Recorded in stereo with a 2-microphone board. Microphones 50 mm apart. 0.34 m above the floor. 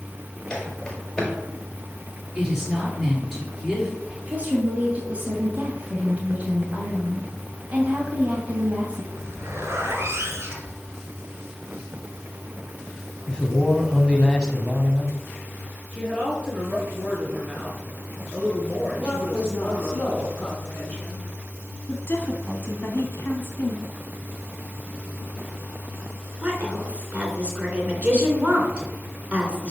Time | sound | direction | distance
0.5 | footsteps | 15° left (ahead or behind) | 5 m
2.4 | a woman speaking | centre (ahead or behind) | 5.5 m
4.3 | a woman speaking | 30° right (ahead or behind) | 2.5 m
9.2 | a zipper | 60° right (ahead or behind) | 2 m
13.3 | a man speaking | 15° left (ahead or behind) | 2 m
15.9 | a woman speaking | 10° right (ahead or behind) | 5 m
18.9 | a woman speaking | 35° left (ahead or behind) | 3 m
21.9 | a woman speaking | 45° left (ahead or behind) | 2 m
26.4 | a woman speaking | 25° right (ahead or behind) | 3.5 m